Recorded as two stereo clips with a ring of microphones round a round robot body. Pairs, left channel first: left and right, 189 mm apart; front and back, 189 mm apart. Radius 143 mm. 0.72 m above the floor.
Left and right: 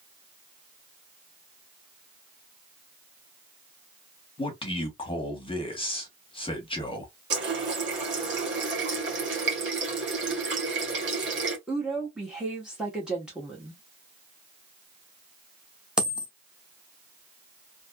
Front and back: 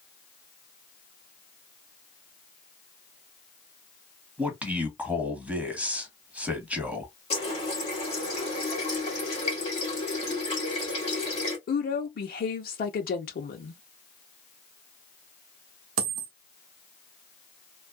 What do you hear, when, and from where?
4.4 s a man speaking: 105° left, 1.1 m
7.3 s a running tap: 60° right, 0.9 m
11.7 s a woman speaking: 5° right, 0.7 m
16.0 s a dropped coin: 175° right, 0.7 m